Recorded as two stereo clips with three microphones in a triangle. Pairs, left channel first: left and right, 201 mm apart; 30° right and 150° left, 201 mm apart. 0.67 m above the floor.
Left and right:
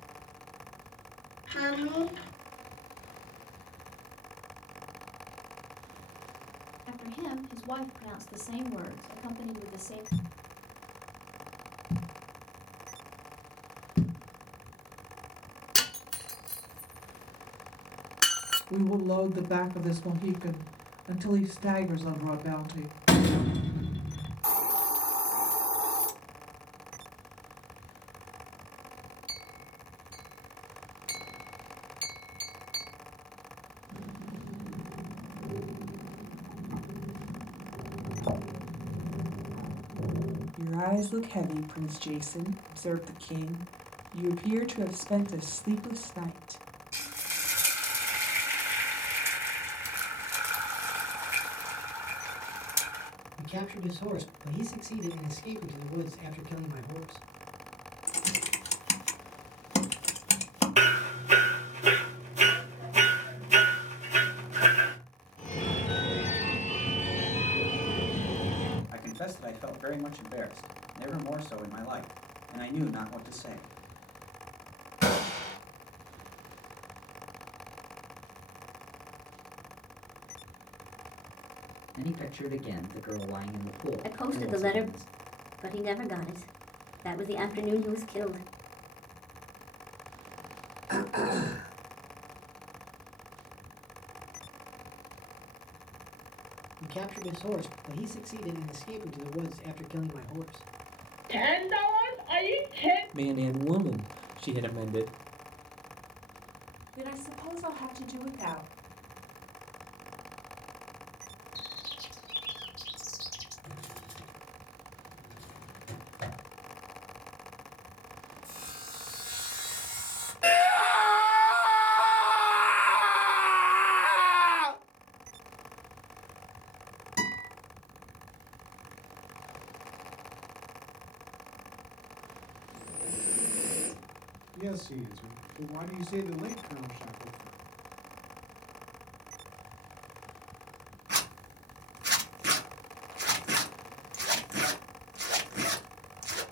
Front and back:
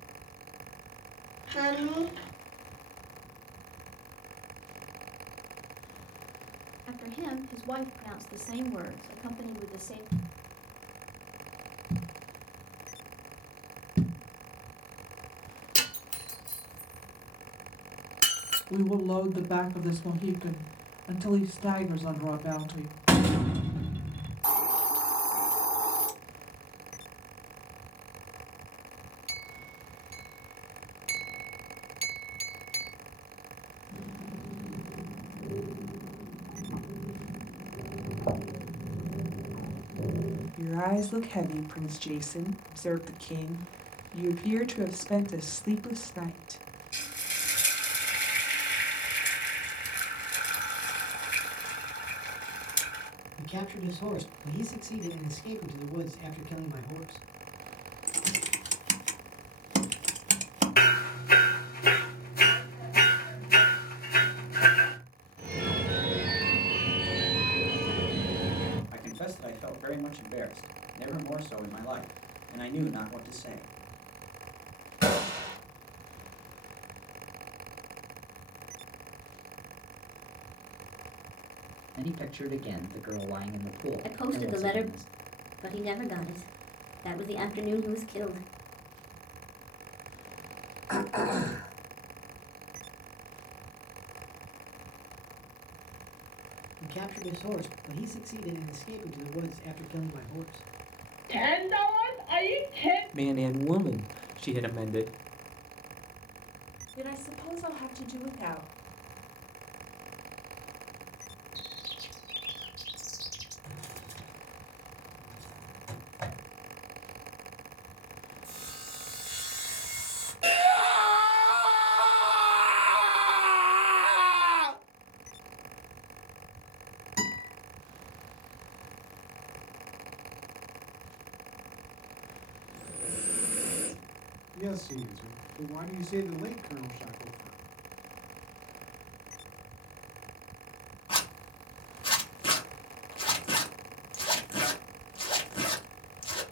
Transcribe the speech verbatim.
Salud. After him, his wife pronounced the same words, accompanied with the same... We will load the back of this Mohican until he staggers under our bounty. Your eyes look heavy, Prince Jason, observed the king. You appear to have spent a sleepless night. We captured his horse, but he succeeded in escaping to the woods after killing my horse. I confess that I felt very much embarrassed, never more so in my life, and I knew not what to say. Then he pictured again the girl lying in the pool. I posted the letter, but he never got it. That was the afternoon he was killed. We captured his horse, but he succeeded in escaping to the woods after killing my horse. Ten dollars? Are you kidding? Man and woman, she had amended. Then I suppose I'll have to do without. Yes, he answered. But why do you say the late Colonel Shackleford?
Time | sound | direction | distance
1.5 | a child speaking | 95° left | 1.1 m
6.9 | a woman speaking | 50° left | 1.2 m
10.1 | a thud | 120° left | 0.7 m
15.8 | breaking glass | 175° left | 0.7 m
18.7 | a woman speaking | 90° right | 1.3 m
23.1 | a door slam | 70° left | 0.8 m
24.4 | a hiss | 75° right | 2 m
29.3 | a clink | 150° right | 0.6 m
33.9 | breathing | 75° right | 1.0 m
40.6 | a woman speaking | 110° right | 0.7 m
46.9 | frying | 15° right | 1.0 m
53.4 | a man speaking | 75° right | 2.0 m
58.1 | typing on a keyboard | 125° left | 0.6 m
60.8 | hammering | 45° right | 0.8 m
65.4 | a phone ringing | 130° left | 0.8 m
68.9 | a man speaking | 25° left | 1.2 m
75.0 | a gunshot | 120° left | 1.3 m
82.0 | a man speaking | 85° left | 0.9 m
84.0 | a woman speaking | 15° left | 1.0 m
90.9 | throat clearing | 105° right | 1.9 m
96.8 | a man speaking | 5° left | 0.7 m
101.3 | a shout | 65° right | 1.9 m
103.1 | a man speaking | 115° right | 0.5 m
107.0 | a woman speaking | 60° right | 1.8 m
111.5 | a bird | 150° right | 1.1 m
113.7 | a drawer | 110° right | 1.6 m
118.4 | sawing | 80° right | 1.5 m
120.4 | a scream | 160° left | 0.5 m
127.2 | a guitar | 70° right | 2 m
132.7 | breathing | 50° left | 1.3 m
134.6 | a man speaking | 100° right | 1.0 m
141.1 | a zipper | 90° right | 0.8 m